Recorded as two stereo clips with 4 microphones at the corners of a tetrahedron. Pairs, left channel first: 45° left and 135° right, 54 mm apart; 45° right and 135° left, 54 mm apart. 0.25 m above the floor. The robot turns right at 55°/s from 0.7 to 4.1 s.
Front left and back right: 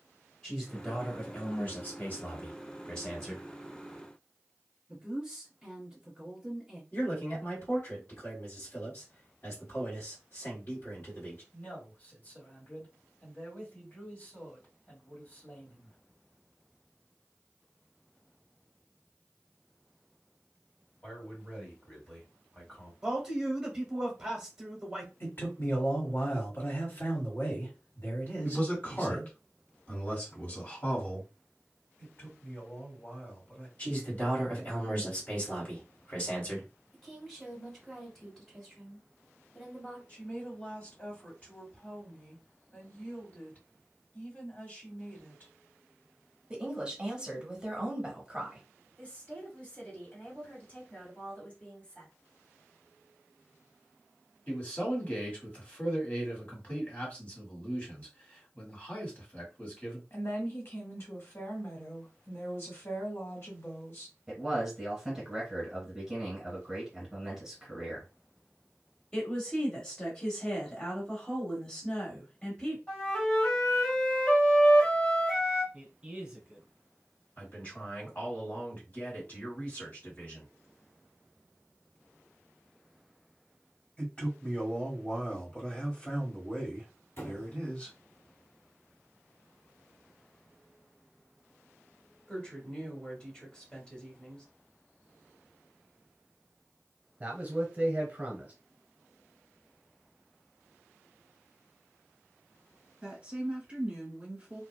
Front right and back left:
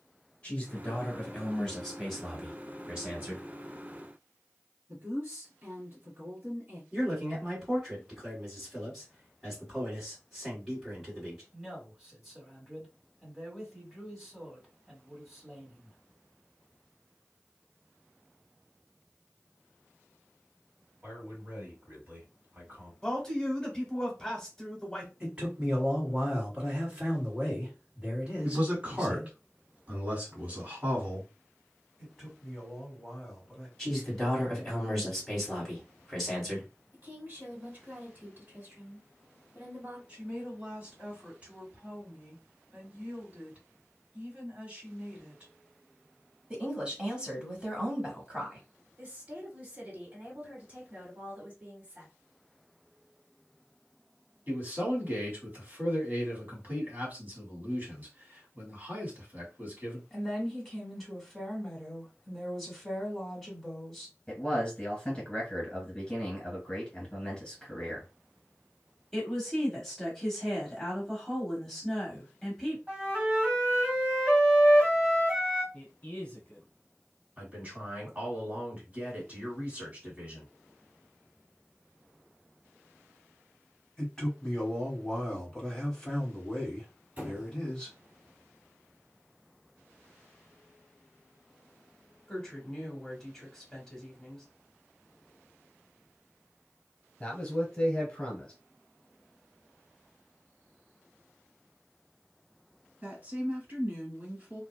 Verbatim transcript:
She's the daughter of Elmers of Space Lobby, Chris answered. The goose and the golden egg. You're looking at my portrait, declared Missus Phillips, as the poetess sank deeper into the beach. No, said Sir Andred, and therewith he drew his sword and would have slain him. Fire when ready, Gridley. I call. All to you, the people who have passed through the white... It took me a long while, but I have found the way. There it is. It was a cart, unless it was a hovel. It took me a long while, but I... She's the daughter of Elmers of Space Lobby, Chris answered. The king showed much gratitude to Tristram, but in the box... She made a last effort to repel me, and yielded, even as she needed. The English answered with their own battle cry. This state of lucidity enabled her to take note of all that was being said. He was so engaged with the further aid of a complete absence of illusions, when the highest effect was given. And then he came into a fair meadow, and there was a fair lodge of boughs. It was the authentic record of the beginning of a great and momentous career. It was he that stuck his head out of a hole in the snow, and peeped. It is a good. I've been trying all along to get it to your research division. It took me a long while, but I have found the way. There it is. Gertrude knew where Dietrich spent his evenings. That was what they had promised. That same afternoon, Wingfold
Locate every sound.
0.4 s a man speaking: 35° right, 1.0 m; by 3.5 s 115° left, 1.0 m
4.9 s a woman speaking: 155° left, 1.5 m
6.9 s a man speaking: 65° left, 1.8 m
11.5 s a man speaking: 55° left, 1.9 m
21.0 s a man speaking: 105° left, 1.8 m
23.0 s a man speaking: 90° right, 0.9 m
25.2 s a man speaking: 70° left, 1.8 m
28.4 s a man speaking: 90° left, 1.7 m
32.0 s a man speaking: 50° left, 1.7 m
33.8 s a man speaking: 30° left, 1.6 m
36.9 s a woman speaking: 125° left, 1.3 m
40.1 s a woman speaking: 80° left, 2.0 m
46.5 s a woman speaking: 175° left, 1.0 m
49.0 s a woman speaking: 90° left, 1.9 m
54.5 s a man speaking: 95° left, 1.5 m
60.1 s a woman speaking: 40° left, 1.6 m
64.3 s a man speaking: 75° right, 1.6 m
69.1 s a woman speaking: 25° left, 1.0 m
72.9 s a flute: 100° left, 1.5 m
75.7 s a man speaking: 90° right, 1.3 m
77.4 s a man speaking: 90° left, 1.6 m
84.0 s a man speaking: 20° left, 1.4 m
87.2 s a squeak: 80° left, 1.5 m
92.3 s a woman speaking: 10° left, 1.1 m
97.2 s a man speaking: 105° right, 1.1 m
103.0 s a woman speaking: 165° left, 1.2 m